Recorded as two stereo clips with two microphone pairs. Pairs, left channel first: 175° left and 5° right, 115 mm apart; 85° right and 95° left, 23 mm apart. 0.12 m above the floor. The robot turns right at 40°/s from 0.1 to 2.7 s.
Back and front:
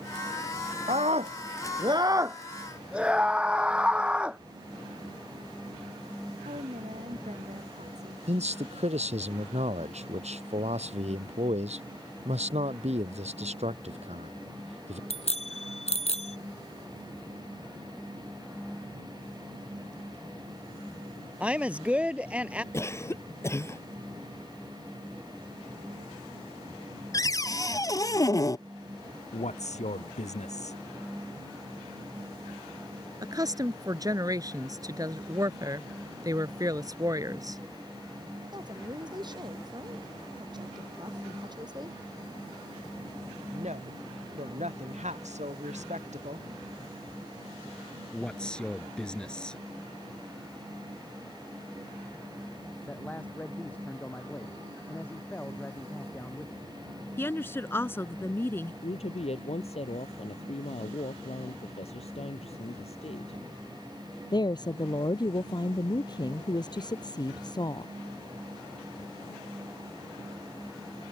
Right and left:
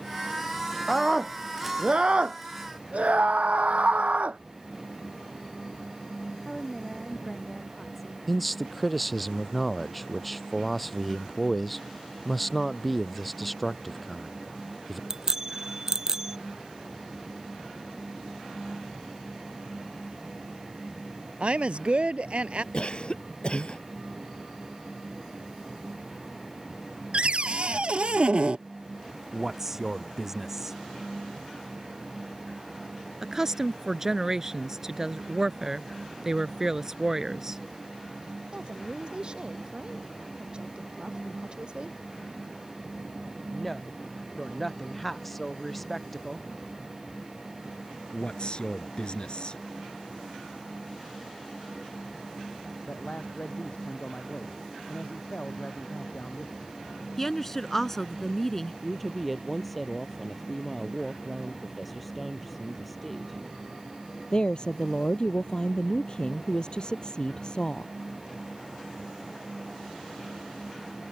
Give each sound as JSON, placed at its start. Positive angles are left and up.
{"t": 0.9, "sound": "a scream", "azimuth_deg": 0}
{"t": 6.5, "sound": "a woman speaking", "azimuth_deg": -5}
{"t": 8.3, "sound": "a man speaking", "azimuth_deg": 0}
{"t": 15.1, "sound": "a bicycle bell", "azimuth_deg": 155}
{"t": 21.4, "sound": "a woman speaking", "azimuth_deg": 70}
{"t": 22.7, "sound": "a cough", "azimuth_deg": -125}
{"t": 27.1, "sound": "a cupboard door", "azimuth_deg": 120}
{"t": 29.3, "sound": "a man speaking", "azimuth_deg": 165}
{"t": 33.2, "sound": "a woman speaking", "azimuth_deg": 30}
{"t": 38.5, "sound": "a woman speaking", "azimuth_deg": 45}
{"t": 43.5, "sound": "a woman speaking", "azimuth_deg": -5}
{"t": 48.1, "sound": "a man speaking", "azimuth_deg": -105}
{"t": 52.9, "sound": "a man speaking", "azimuth_deg": -110}
{"t": 57.2, "sound": "a woman speaking", "azimuth_deg": -145}
{"t": 58.8, "sound": "a woman speaking", "azimuth_deg": 180}
{"t": 64.3, "sound": "a woman speaking", "azimuth_deg": -140}